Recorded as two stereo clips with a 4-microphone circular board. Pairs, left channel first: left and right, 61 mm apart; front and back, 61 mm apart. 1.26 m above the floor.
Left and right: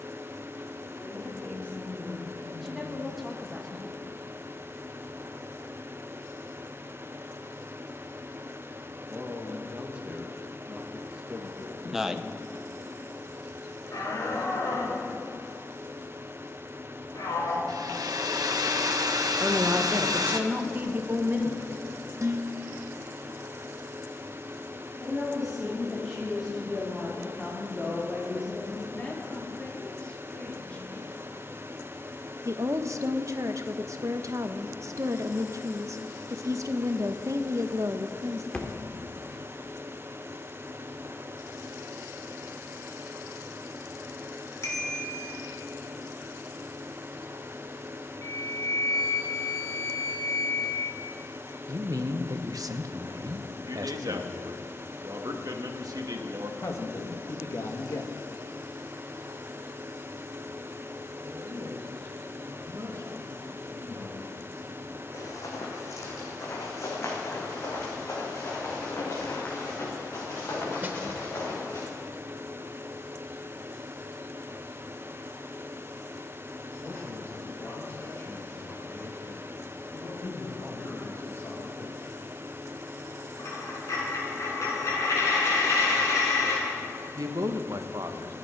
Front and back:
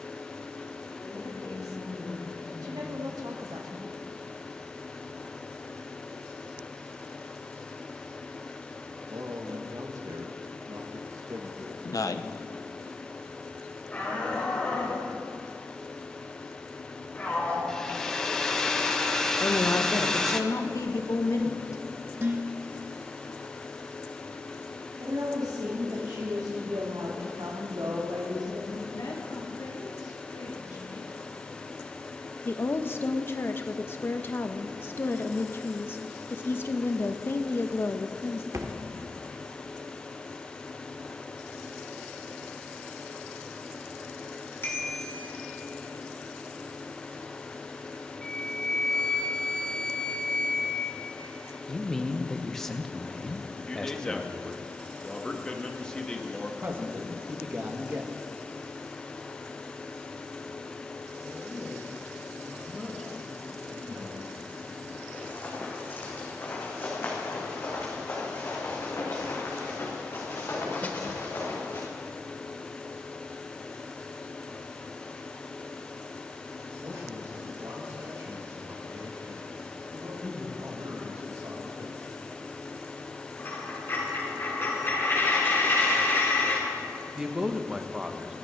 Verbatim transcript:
She never will talk about him. Oh, that dog's here. No, it's still not here. Này. Con là trẻ của xe nó đi đi cô mình. It always seemed that she used to be allowed to come and go by using men on very strange names. The old stone church with its square tower stood amid trees, its eastern window faintly aglow with crimson. You mean that you sent a man? A few days afterward, Robert Goodman received a warm... Presently, he began again. The abode of my fathers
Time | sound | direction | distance
1.0 | a woman speaking | 35° left | 3 m
2.6 | a woman speaking | straight behind | 1.5 m
9.1 | a man speaking | 160° right | 1.6 m
11.8 | a man speaking | 5° right | 0.9 m
13.9 | a shout | 65° left | 7 m
17.7 | a hair dryer | 80° right | 1.1 m
19.4 | a woman speaking | 30° right | 1.5 m
22.2 | dishes clattering | 125° right | 0.9 m
25.0 | a woman speaking | straight behind | 2.5 m
28.9 | a woman speaking | 20° left | 3 m
32.5 | a woman speaking | 50° right | 0.9 m
38.5 | a thud | 160° left | 1.4 m
44.6 | a bicycle bell | 55° left | 3 m
48.2 | a flute | 75° left | 1.3 m
51.7 | a man speaking | 85° right | 1.0 m
53.7 | a man speaking | 75° right | 1.5 m
56.6 | a man speaking | 125° left | 1.9 m
61.2 | a man speaking | 80° right | 2 m
63.7 | a man speaking | 170° right | 4 m
65.1 | running footsteps | 65° left | 3.5 m
70.8 | a snare drum | 45° right | 1.2 m
76.8 | a man speaking | 140° left | 6.5 m
83.4 | a dropped coin | 50° left | 7.5 m
87.2 | a man speaking | 105° right | 1.2 m